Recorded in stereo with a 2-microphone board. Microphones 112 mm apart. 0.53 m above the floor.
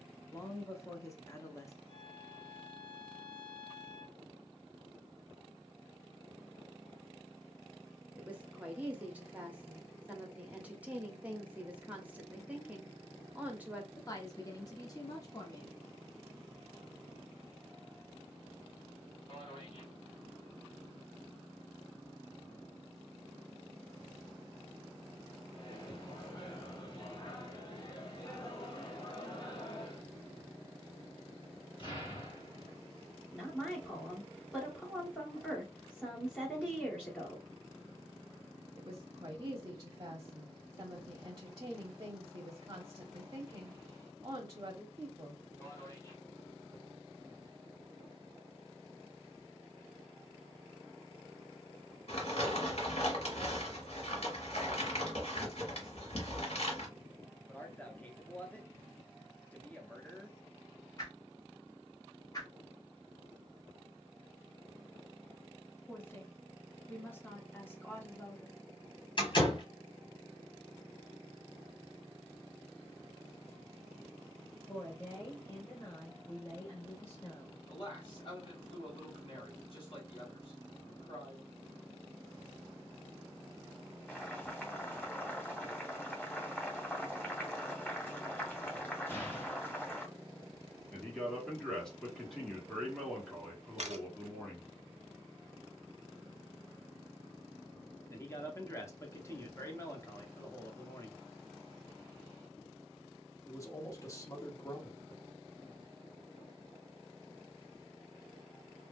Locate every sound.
0.3 s a woman speaking: 30° left (ahead or behind), 0.7 m
1.9 s a violin: 10° left (ahead or behind), 1.6 m
8.2 s a woman speaking: 15° right (ahead or behind), 0.8 m
14.0 s a woman speaking: 35° left (ahead or behind), 0.7 m
19.3 s a man speaking: 45° left (ahead or behind), 2 m
25.5 s a microwave: 40° left (ahead or behind), 0.9 m
31.8 s an explosion: 45° left (ahead or behind), 2.0 m
33.3 s a woman speaking: 10° left (ahead or behind), 1.3 m
38.8 s a woman speaking: 30° right (ahead or behind), 0.9 m
45.6 s a man speaking: 25° left (ahead or behind), 1.1 m
52.1 s crumpling: 65° left (ahead or behind), 1.5 m
57.5 s a man speaking: 15° left (ahead or behind), 0.7 m
61.0 s a whoosh: 35° left (ahead or behind), 1.1 m
65.9 s a woman speaking: 20° left (ahead or behind), 0.9 m
69.2 s a door slam: 50° left (ahead or behind), 1.3 m
74.7 s a woman speaking: 35° left (ahead or behind), 2.0 m
77.7 s a man speaking: 50° left (ahead or behind), 1.8 m
84.1 s boiling: 20° left (ahead or behind), 1.6 m
89.1 s an explosion: 20° left (ahead or behind), 0.9 m
90.9 s a man speaking: 5° left (ahead or behind), 1.2 m
93.8 s a camera shutter: 75° right (ahead or behind), 0.8 m
98.1 s a man speaking: 25° left (ahead or behind), 0.8 m
103.5 s a man speaking: 30° left (ahead or behind), 0.8 m